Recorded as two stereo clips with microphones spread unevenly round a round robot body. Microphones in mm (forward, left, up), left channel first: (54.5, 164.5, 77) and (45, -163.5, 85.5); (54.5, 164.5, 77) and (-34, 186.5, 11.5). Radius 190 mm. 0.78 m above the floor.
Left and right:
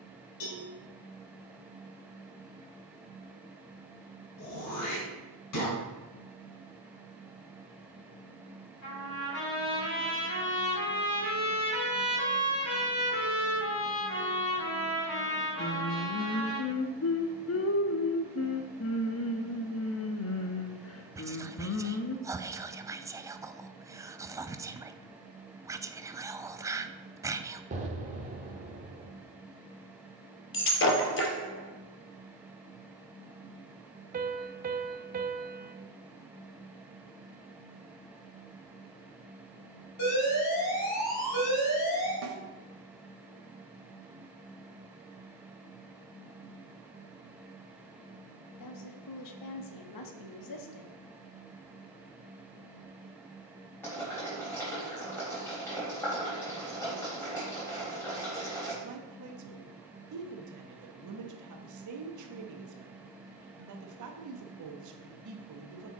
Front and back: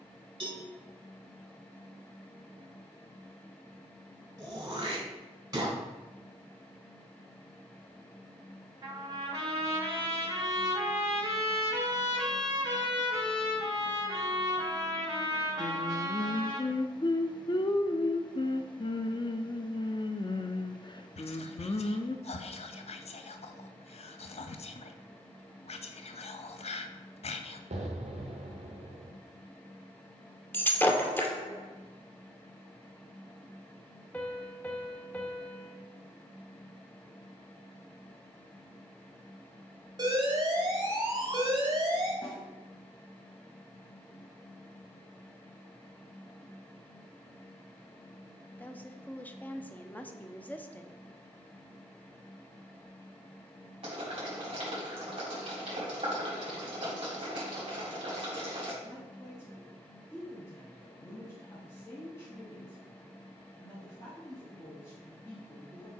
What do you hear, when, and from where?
0.4 s a cowbell: 140° left, 2.5 m
4.4 s throat clearing: 130° left, 4 m
8.8 s a trumpet: 140° left, 4.5 m
15.6 s singing: 40° left, 0.8 m
21.1 s whispering: 20° right, 0.6 m
27.7 s an explosion: 160° right, 0.7 m
30.5 s breaking glass: 35° left, 2 m
34.1 s a piano: 140° right, 0.6 m
40.0 s an alarm: 130° left, 3 m
42.2 s a snare drum: 55° right, 0.9 m
48.5 s a woman speaking: 80° left, 1.2 m
53.8 s boiling: 170° left, 4 m
58.8 s a woman speaking: 110° right, 1.3 m